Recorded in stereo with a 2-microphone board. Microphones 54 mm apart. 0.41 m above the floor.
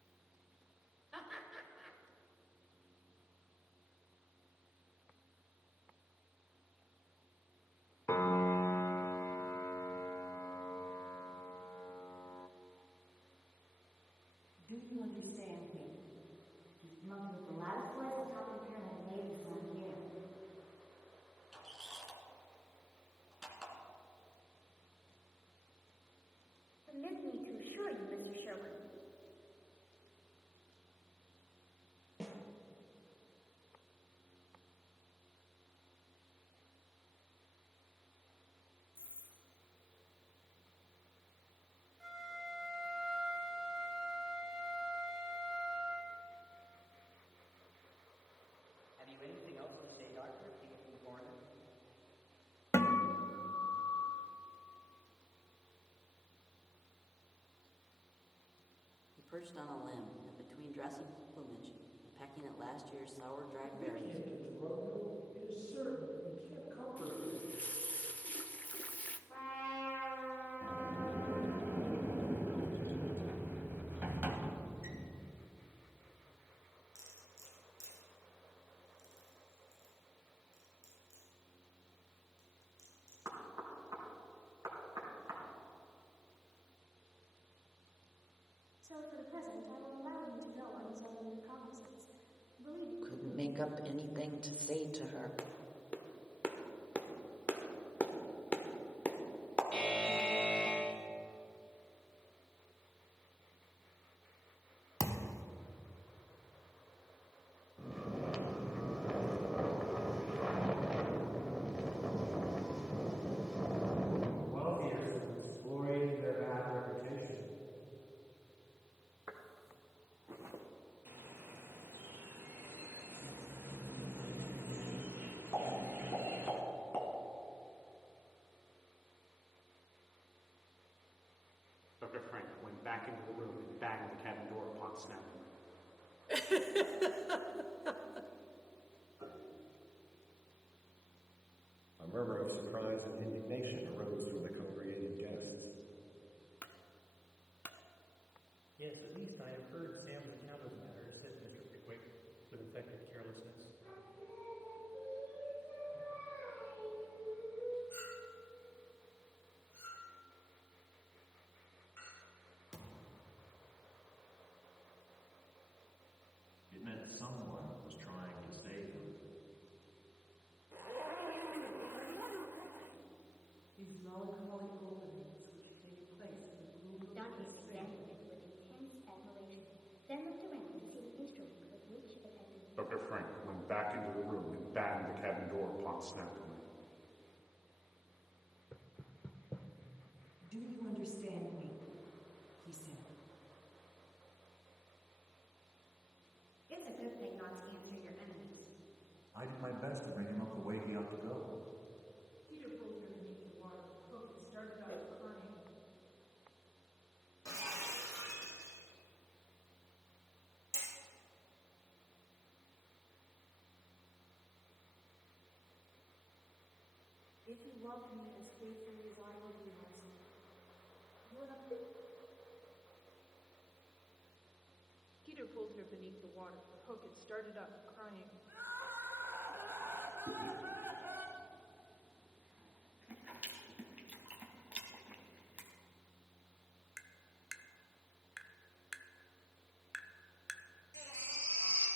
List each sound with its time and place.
1.1 s laughter: 5° right (ahead or behind), 1.9 m
8.1 s a piano: 55° left (ahead or behind), 0.6 m
14.6 s a woman speaking: 35° left (ahead or behind), 3 m
17.0 s a woman speaking: 10° right (ahead or behind), 3.5 m
21.5 s a squeak: 10° left (ahead or behind), 2.5 m
26.9 s a woman speaking: 30° left (ahead or behind), 1.7 m
32.2 s a snare drum: 10° left (ahead or behind), 2.5 m
39.0 s a doorbell: 45° right (ahead or behind), 2.5 m
42.0 s a flute: 10° right (ahead or behind), 2.5 m
49.0 s a man speaking: 30° right (ahead or behind), 2.5 m
52.7 s a guitar: 70° left (ahead or behind), 0.7 m
59.2 s a man speaking: 5° right (ahead or behind), 1.2 m
63.6 s a man speaking: 25° left (ahead or behind), 3.5 m
67.0 s a running tap: 30° left (ahead or behind), 0.5 m
69.3 s a trumpet: 50° left (ahead or behind), 4.5 m
70.6 s a sliding door: 35° right (ahead or behind), 1.1 m
77.0 s cutlery clinking: 70° left (ahead or behind), 4 m
83.2 s knocking: 80° right, 3.5 m
88.8 s a woman speaking: 75° right (ahead or behind), 3 m
93.0 s a woman speaking: 15° right (ahead or behind), 1.2 m
95.4 s a clap: 25° left (ahead or behind), 1.0 m
99.7 s a buzzer: 20° left (ahead or behind), 1.7 m
105.0 s a thud: 80° left, 0.8 m
107.8 s snoring: 15° right (ahead or behind), 1.3 m
114.4 s a man speaking: 40° left (ahead or behind), 3 m
119.3 s footsteps: 60° right (ahead or behind), 1.7 m; by 120.6 s 55° right (ahead or behind), 2.5 m
121.0 s a bird: 40° right (ahead or behind), 3.5 m
125.5 s a pop: 45° left (ahead or behind), 1.9 m
132.0 s a man speaking: 15° left (ahead or behind), 1.4 m
136.3 s a giggle: centre (ahead or behind), 0.7 m
139.2 s a piano: 80° right, 2 m
142.0 s a man speaking: 40° right (ahead or behind), 1.9 m
146.6 s a clunk: 35° left (ahead or behind), 0.7 m
148.8 s a man speaking: 40° right (ahead or behind), 2.5 m
153.8 s singing: 50° left (ahead or behind), 4.5 m
157.9 s a clink: 45° left (ahead or behind), 3 m
162.7 s a thud: 10° left (ahead or behind), 2.5 m
166.7 s a man speaking: 20° right (ahead or behind), 4 m
170.7 s a zipper: 40° right (ahead or behind), 0.7 m
173.8 s a woman speaking: 40° left (ahead or behind), 5 m
177.2 s a woman speaking: 20° left (ahead or behind), 2 m
182.8 s a man speaking: 15° right (ahead or behind), 1.3 m
188.7 s knocking: 25° left (ahead or behind), 0.6 m
190.4 s a woman speaking: 15° right (ahead or behind), 4.5 m
196.7 s a woman speaking: 30° left (ahead or behind), 5 m
199.3 s a man speaking: 60° right (ahead or behind), 2.5 m
202.5 s a woman speaking: 45° left (ahead or behind), 4.5 m
204.9 s a whoosh: 35° left (ahead or behind), 1.4 m
207.4 s breaking glass: 75° left (ahead or behind), 4.5 m
210.7 s hammering: 90° left, 4 m
217.5 s a woman speaking: 40° right (ahead or behind), 1.3 m
221.7 s a cowbell: 80° left, 0.7 m
225.2 s a woman speaking: 15° left (ahead or behind), 0.9 m
228.5 s crying: 40° right (ahead or behind), 1.8 m
230.3 s chewing: 25° right (ahead or behind), 1.7 m
237.0 s tapping: centre (ahead or behind), 0.6 m
240.9 s a baby crying: 80° left, 4.5 m